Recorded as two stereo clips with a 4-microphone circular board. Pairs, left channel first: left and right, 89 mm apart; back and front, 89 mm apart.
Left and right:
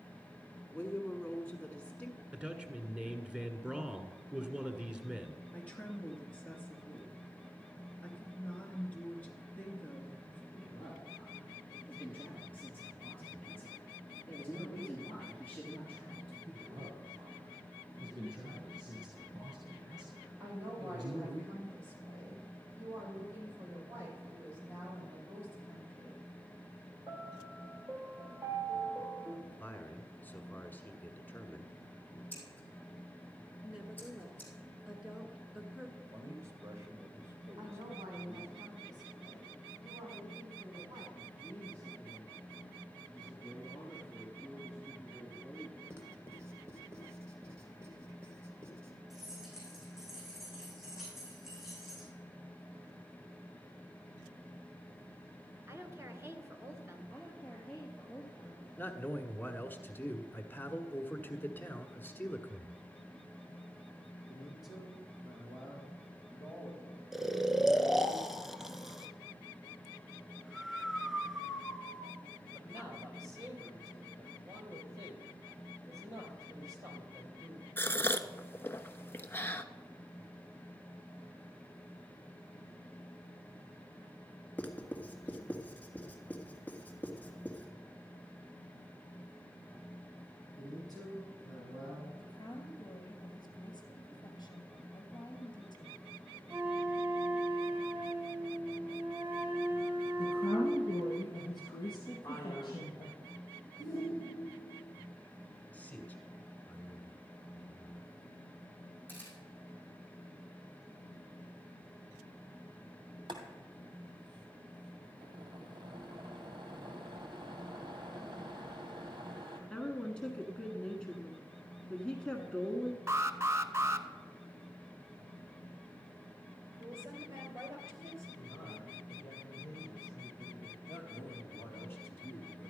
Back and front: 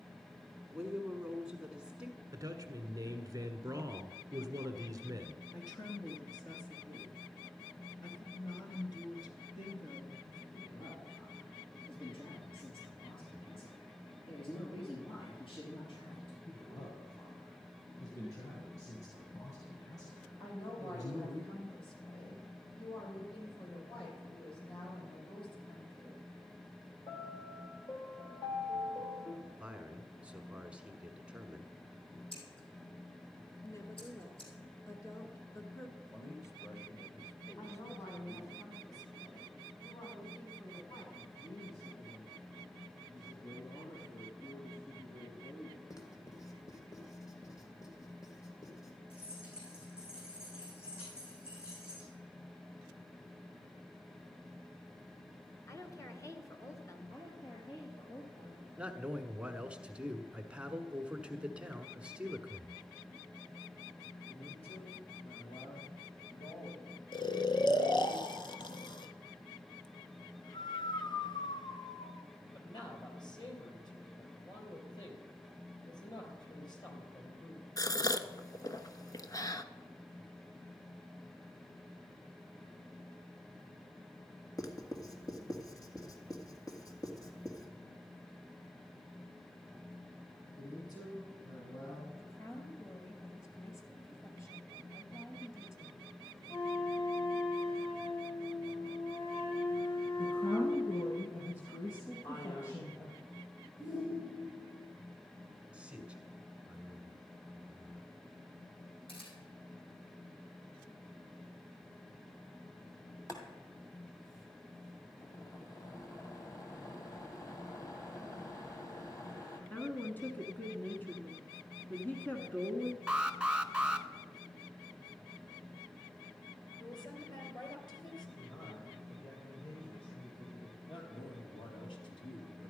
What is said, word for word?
When you arose with a distinct... A Dutchman named Van Braam was one of these men. I trembled excessively. I could not endure to think of it. Well, it's been dead since the consequence. There was no reason why we should not try to keep it up. He's been traveling since the Boston massacre. I know why you have come this way. You are looking for your wife, who is now in a ghost country. Byron, so far as he could determine. Nevertheless, a doubt occurred. On the expression of his face. I know why you have come this way. You are looking for your wife. Please, it's a great honor for you to be very brave. I don't care a hay for old fellow. I don't care a hay for old fellow. Not knowing what else to do, I paddled over to the town of Steilacoom. But now I'm savoring to it. One would think there's enough to the stomach and food. Everyone took it good-naturedly, but he kept doling. We'll send the man right up to this.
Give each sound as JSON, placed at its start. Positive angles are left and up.
{"t": 0.7, "sound": "a woman speaking", "azimuth_deg": 55, "distance_m": 1.0}
{"t": 2.3, "sound": "a man speaking", "azimuth_deg": -10, "distance_m": 1.3}
{"t": 5.5, "sound": "a woman speaking", "azimuth_deg": 155, "distance_m": 2.5}
{"t": 10.6, "sound": "a man speaking", "azimuth_deg": 160, "distance_m": 4.0}
{"t": 16.5, "sound": "a man speaking", "azimuth_deg": -130, "distance_m": 3.5}
{"t": 20.4, "sound": "a woman speaking", "azimuth_deg": -150, "distance_m": 5.5}
{"t": 27.1, "sound": "a piano", "azimuth_deg": -150, "distance_m": 2.5}
{"t": 29.4, "sound": "a man speaking", "azimuth_deg": 60, "distance_m": 1.1}
{"t": 32.3, "sound": "scissors", "azimuth_deg": 160, "distance_m": 3.5}
{"t": 33.6, "sound": "a woman speaking", "azimuth_deg": -165, "distance_m": 1.9}
{"t": 36.0, "sound": "a man speaking", "azimuth_deg": -135, "distance_m": 1.8}
{"t": 37.6, "sound": "a woman speaking", "azimuth_deg": -140, "distance_m": 5.5}
{"t": 41.1, "sound": "a man speaking", "azimuth_deg": 165, "distance_m": 5.0}
{"t": 45.9, "sound": "writing", "azimuth_deg": -140, "distance_m": 2.0}
{"t": 49.1, "sound": "keys jangling", "azimuth_deg": 180, "distance_m": 6.0}
{"t": 55.7, "sound": "a woman speaking", "azimuth_deg": -140, "distance_m": 1.6}
{"t": 57.1, "sound": "a woman speaking", "azimuth_deg": 165, "distance_m": 3.0}
{"t": 58.8, "sound": "a man speaking", "azimuth_deg": 60, "distance_m": 1.1}
{"t": 64.3, "sound": "a man speaking", "azimuth_deg": 180, "distance_m": 6.0}
{"t": 67.1, "sound": "snoring", "azimuth_deg": -175, "distance_m": 0.7}
{"t": 72.5, "sound": "a man speaking", "azimuth_deg": -145, "distance_m": 3.5}
{"t": 77.8, "sound": "a gasp", "azimuth_deg": 145, "distance_m": 0.8}
{"t": 84.6, "sound": "writing", "azimuth_deg": 155, "distance_m": 1.7}
{"t": 90.5, "sound": "a man speaking", "azimuth_deg": -135, "distance_m": 6.5}
{"t": 92.2, "sound": "a woman speaking", "azimuth_deg": 125, "distance_m": 2.5}
{"t": 96.5, "sound": "a flute", "azimuth_deg": -165, "distance_m": 3.5}
{"t": 100.2, "sound": "a woman speaking", "azimuth_deg": 125, "distance_m": 4.0}
{"t": 102.2, "sound": "a man speaking", "azimuth_deg": 145, "distance_m": 7.0}
{"t": 103.8, "sound": "a shout", "azimuth_deg": 130, "distance_m": 5.5}
{"t": 105.7, "sound": "a man speaking", "azimuth_deg": 50, "distance_m": 1.6}
{"t": 109.1, "sound": "a camera shutter", "azimuth_deg": 160, "distance_m": 4.0}
{"t": 113.3, "sound": "boiling", "azimuth_deg": -125, "distance_m": 2.0}
{"t": 119.7, "sound": "a woman speaking", "azimuth_deg": 150, "distance_m": 1.3}
{"t": 123.1, "sound": "an alarm", "azimuth_deg": -70, "distance_m": 0.8}
{"t": 126.8, "sound": "a woman speaking", "azimuth_deg": -145, "distance_m": 3.5}
{"t": 128.4, "sound": "a man speaking", "azimuth_deg": 140, "distance_m": 4.0}
{"t": 130.9, "sound": "a man speaking", "azimuth_deg": 155, "distance_m": 3.5}